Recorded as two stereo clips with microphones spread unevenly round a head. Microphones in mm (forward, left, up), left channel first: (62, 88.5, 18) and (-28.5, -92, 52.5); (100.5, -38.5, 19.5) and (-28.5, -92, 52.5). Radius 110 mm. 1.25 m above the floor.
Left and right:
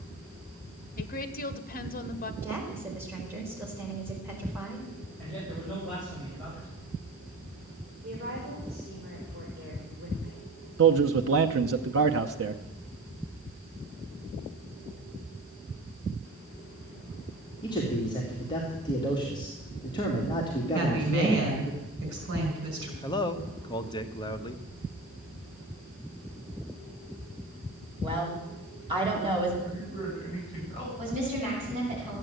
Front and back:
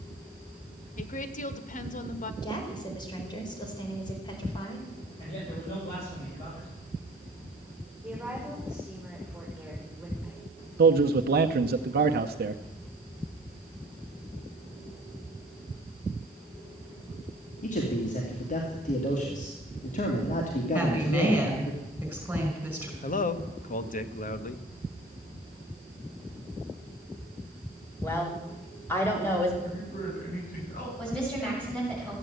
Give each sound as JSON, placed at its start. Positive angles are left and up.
{"t": 1.0, "sound": "a woman speaking", "azimuth_deg": 25, "distance_m": 1.3}
{"t": 2.4, "sound": "a woman speaking", "azimuth_deg": -40, "distance_m": 4.5}
{"t": 5.2, "sound": "a man speaking", "azimuth_deg": -25, "distance_m": 7.0}
{"t": 8.0, "sound": "a woman speaking", "azimuth_deg": -70, "distance_m": 5.0}
{"t": 10.8, "sound": "a man speaking", "azimuth_deg": -145, "distance_m": 0.6}
{"t": 17.6, "sound": "a man speaking", "azimuth_deg": -5, "distance_m": 2.0}
{"t": 20.7, "sound": "a woman speaking", "azimuth_deg": -80, "distance_m": 5.5}
{"t": 23.0, "sound": "a man speaking", "azimuth_deg": -10, "distance_m": 1.0}
{"t": 28.0, "sound": "a woman speaking", "azimuth_deg": -50, "distance_m": 4.0}
{"t": 29.6, "sound": "a man speaking", "azimuth_deg": 0, "distance_m": 8.5}
{"t": 31.0, "sound": "a woman speaking", "azimuth_deg": -60, "distance_m": 7.0}